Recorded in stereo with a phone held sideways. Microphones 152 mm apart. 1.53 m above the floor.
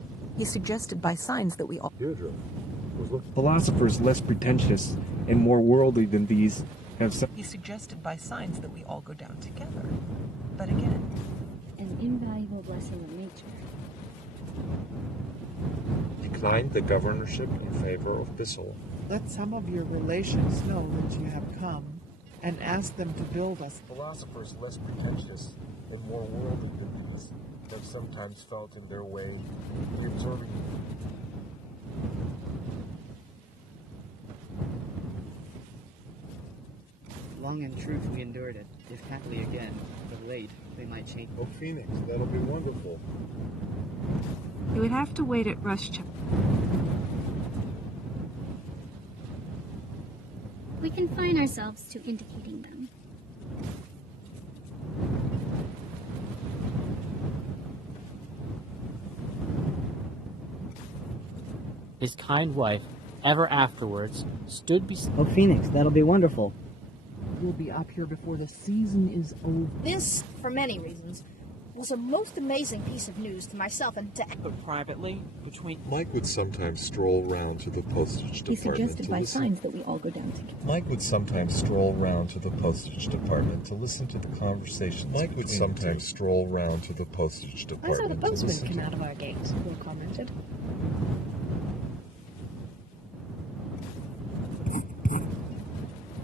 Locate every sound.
0.4 s a woman speaking: 20° left (ahead or behind)
2.0 s a man speaking: 25° right (ahead or behind)
3.4 s a man speaking: 55° left (ahead or behind)
7.4 s a woman speaking: centre (ahead or behind)
11.8 s a woman speaking: 80° right
16.2 s a man speaking: 80° left
19.1 s a woman speaking: 60° right (ahead or behind)
23.9 s a man speaking: 30° left (ahead or behind)
37.4 s a man speaking: 85° right
41.4 s a man speaking: 75° left (ahead or behind)
44.8 s a woman speaking: 5° left (ahead or behind)
50.8 s a woman speaking: 75° right (ahead or behind)
62.0 s a man speaking: 30° right (ahead or behind)
65.2 s a man speaking: 55° left (ahead or behind)
67.3 s a woman speaking: 70° left (ahead or behind)
69.8 s a woman speaking: 60° left (ahead or behind)
74.4 s a woman speaking: 40° right (ahead or behind)
75.9 s a man speaking: 90° left
78.5 s a woman speaking: 70° right (ahead or behind)
80.6 s a man speaking: 60° left (ahead or behind)
85.1 s a man speaking: 70° left (ahead or behind)
87.8 s a woman speaking: 60° right (ahead or behind)
94.5 s writing: 60° left (ahead or behind)